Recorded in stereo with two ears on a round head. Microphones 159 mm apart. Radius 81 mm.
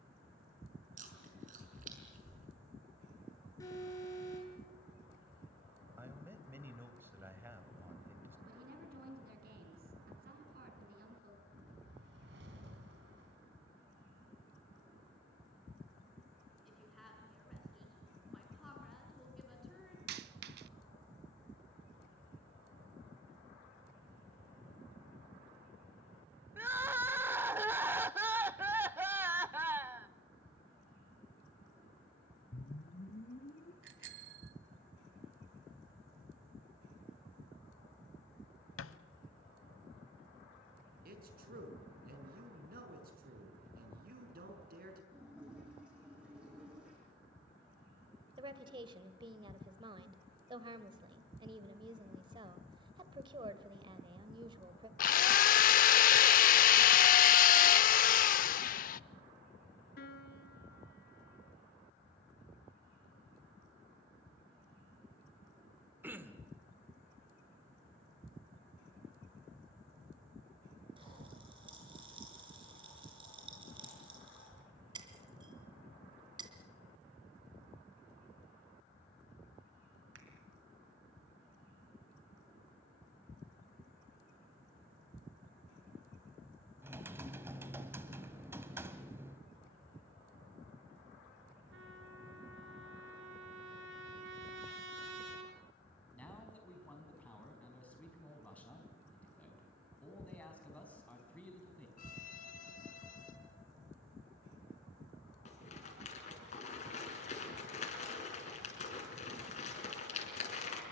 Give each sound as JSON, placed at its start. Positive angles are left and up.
{"t": 1.0, "sound": "chewing", "side_deg": -50, "distance_m": 6.0}
{"t": 3.6, "sound": "an alarm", "side_deg": 20, "distance_m": 9.5}
{"t": 6.0, "sound": "a man speaking", "side_deg": -15, "distance_m": 2.5}
{"t": 8.5, "sound": "a woman speaking", "side_deg": -55, "distance_m": 5.0}
{"t": 11.5, "sound": "a whoosh", "side_deg": -65, "distance_m": 4.0}
{"t": 16.6, "sound": "a woman speaking", "side_deg": 0, "distance_m": 4.5}
{"t": 20.1, "sound": "a dropped coin", "side_deg": -60, "distance_m": 0.5}
{"t": 26.6, "sound": "crying", "side_deg": -10, "distance_m": 0.5}
{"t": 32.5, "sound": "a whoosh", "side_deg": 40, "distance_m": 1.4}
{"t": 33.8, "sound": "a bicycle bell", "side_deg": -75, "distance_m": 2.0}
{"t": 38.8, "sound": "a thud", "side_deg": 85, "distance_m": 0.8}
{"t": 41.0, "sound": "a man speaking", "side_deg": -55, "distance_m": 5.5}
{"t": 45.1, "sound": "a splash", "side_deg": -5, "distance_m": 7.5}
{"t": 48.4, "sound": "a woman speaking", "side_deg": -25, "distance_m": 1.8}
{"t": 55.0, "sound": "a drill", "side_deg": 50, "distance_m": 0.5}
{"t": 60.0, "sound": "a piano", "side_deg": 60, "distance_m": 2.5}
{"t": 66.0, "sound": "throat clearing", "side_deg": -15, "distance_m": 1.5}
{"t": 71.0, "sound": "a pop", "side_deg": -30, "distance_m": 9.0}
{"t": 75.0, "sound": "breaking glass", "side_deg": -25, "distance_m": 2.5}
{"t": 80.2, "sound": "a finger snap", "side_deg": -80, "distance_m": 4.5}
{"t": 86.8, "sound": "typing on a keyboard", "side_deg": -15, "distance_m": 1.3}
{"t": 91.7, "sound": "a trumpet", "side_deg": -70, "distance_m": 4.0}
{"t": 96.2, "sound": "a man speaking", "side_deg": 10, "distance_m": 4.5}
{"t": 102.0, "sound": "a violin", "side_deg": 50, "distance_m": 5.0}
{"t": 105.5, "sound": "a rattle", "side_deg": 40, "distance_m": 6.5}